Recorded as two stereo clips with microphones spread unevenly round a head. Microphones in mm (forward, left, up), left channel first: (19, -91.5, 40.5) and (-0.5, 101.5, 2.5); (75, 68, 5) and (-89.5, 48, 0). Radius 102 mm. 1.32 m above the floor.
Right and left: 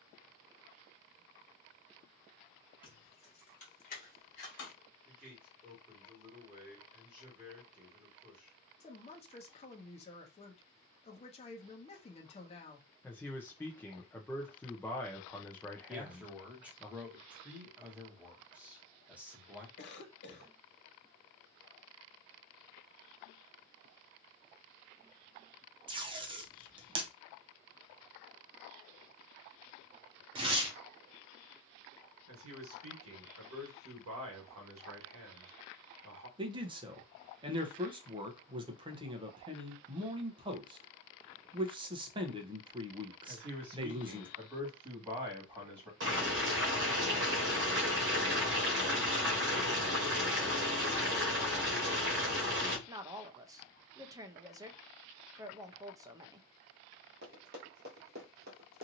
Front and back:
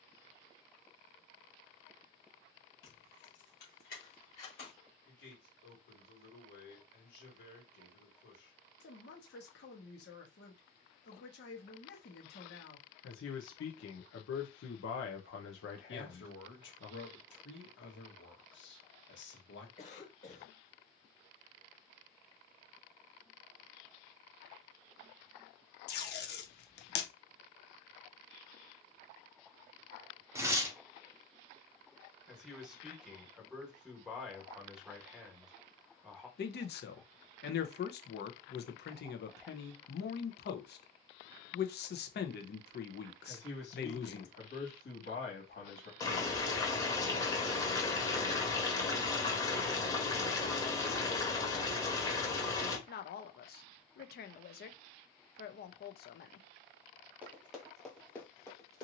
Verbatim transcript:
The gate opened a little way, and Javert gave it a push. The monstrous calumnies are afloat, of which I have known nothing until now. As he was speaking, a bird flew by upon his right hand. Afterwards, wrote three other works, a sublime... As he was speaking, a bird flew by upon his right hand. Aha. They did so, and their first work was the printing of a penny Morning Post, which suspended in three weeks. As he was speaking, they losing... a bird flew by upon his right hand. Not all of us, returned the wizard, for it won't hold so many.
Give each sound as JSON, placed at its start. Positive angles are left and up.
{"t": 2.8, "sound": "keys jangling", "azimuth_deg": -20, "distance_m": 1.5}
{"t": 5.1, "sound": "a man speaking", "azimuth_deg": 30, "distance_m": 1.7}
{"t": 8.8, "sound": "a man speaking", "azimuth_deg": -20, "distance_m": 1.0}
{"t": 13.0, "sound": "a man speaking", "azimuth_deg": 0, "distance_m": 0.6}
{"t": 15.9, "sound": "a man speaking", "azimuth_deg": 10, "distance_m": 1.3}
{"t": 19.8, "sound": "a cough", "azimuth_deg": -50, "distance_m": 1.6}
{"t": 25.9, "sound": "tape being pulled", "azimuth_deg": 25, "distance_m": 0.6}
{"t": 30.4, "sound": "tearing paper", "azimuth_deg": 145, "distance_m": 0.7}
{"t": 32.3, "sound": "a man speaking", "azimuth_deg": 100, "distance_m": 1.3}
{"t": 36.4, "sound": "a man speaking", "azimuth_deg": 25, "distance_m": 0.8}
{"t": 43.3, "sound": "a man speaking", "azimuth_deg": 25, "distance_m": 1.8}
{"t": 46.0, "sound": "boiling", "azimuth_deg": 70, "distance_m": 1.5}
{"t": 52.9, "sound": "a woman speaking", "azimuth_deg": 30, "distance_m": 0.6}
{"t": 57.2, "sound": "running footsteps", "azimuth_deg": 115, "distance_m": 1.6}